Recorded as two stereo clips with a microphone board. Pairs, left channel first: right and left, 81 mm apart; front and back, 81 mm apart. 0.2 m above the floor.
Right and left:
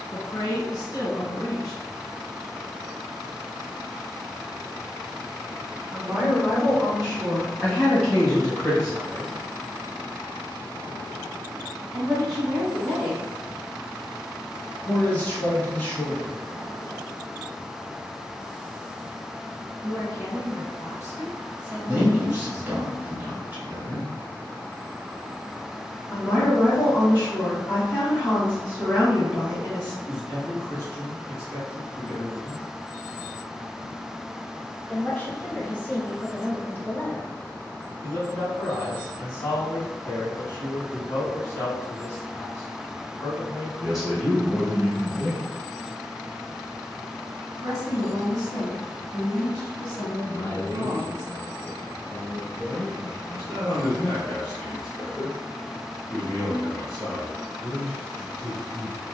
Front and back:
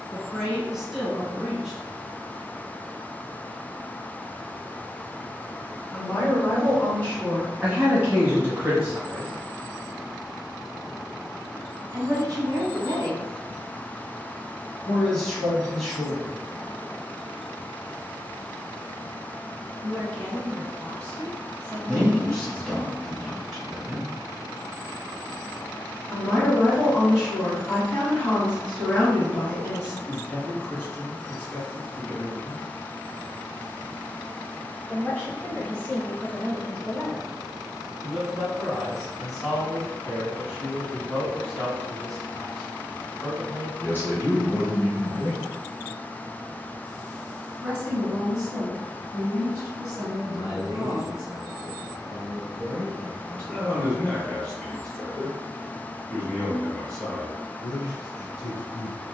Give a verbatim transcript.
The fray is still en route. On my arrival on the shore, I had occasion to criticize. And what did you wear today? Corliss shrugged his shoulders. You are again in the costume? Maybe you should stop and talk together. On my arrival on the shore, I found Hans surrounded by innocent. Is every Christian expected to go with him? Then what should hinder his seeing you put the window into the letter? She lifted up her eyes and solemnly declared that she would devote herself to this task. Perfectly. Yes, I do. More than you can think. Pressing the long stake, we reached the center of my wrongs. What's that on his neck, asking, Feather? Give me over outside.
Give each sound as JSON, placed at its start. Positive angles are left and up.
{"t": 0.1, "sound": "a woman speaking", "azimuth_deg": -90, "distance_m": 1.6}
{"t": 5.9, "sound": "a woman speaking", "azimuth_deg": 20, "distance_m": 1.4}
{"t": 7.6, "sound": "a man speaking", "azimuth_deg": -155, "distance_m": 1.2}
{"t": 11.9, "sound": "a woman speaking", "azimuth_deg": -175, "distance_m": 1.7}
{"t": 14.8, "sound": "a man speaking", "azimuth_deg": -75, "distance_m": 1.1}
{"t": 19.8, "sound": "a woman speaking", "azimuth_deg": -65, "distance_m": 1.4}
{"t": 21.9, "sound": "a man speaking", "azimuth_deg": 80, "distance_m": 1.6}
{"t": 26.1, "sound": "a woman speaking", "azimuth_deg": -60, "distance_m": 1.7}
{"t": 30.1, "sound": "a man speaking", "azimuth_deg": -60, "distance_m": 1.8}
{"t": 34.9, "sound": "a woman speaking", "azimuth_deg": -55, "distance_m": 1.2}
{"t": 38.0, "sound": "a man speaking", "azimuth_deg": -80, "distance_m": 1.4}
{"t": 43.8, "sound": "a man speaking", "azimuth_deg": 10, "distance_m": 1.5}
{"t": 47.6, "sound": "a woman speaking", "azimuth_deg": 125, "distance_m": 1.6}
{"t": 50.2, "sound": "a man speaking", "azimuth_deg": -35, "distance_m": 1.7}
{"t": 53.3, "sound": "a man speaking", "azimuth_deg": -75, "distance_m": 1.9}
{"t": 57.6, "sound": "a man speaking", "azimuth_deg": 5, "distance_m": 2.0}